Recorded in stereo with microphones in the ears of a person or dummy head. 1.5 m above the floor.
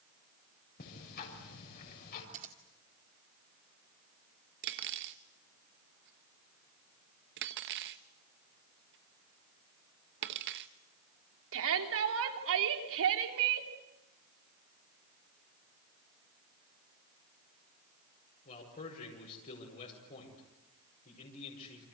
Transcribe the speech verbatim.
Ten dollars? Are you kidding me? While Pershing was still in West Point, the Indian chief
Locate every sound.
0.8 s ticking: 45° left (ahead or behind), 6 m
2.3 s scissors: 50° right (ahead or behind), 2 m
4.6 s cutlery clinking: 60° right (ahead or behind), 1.1 m
11.5 s a shout: 80° right, 3.5 m
18.4 s a man speaking: 45° left (ahead or behind), 6 m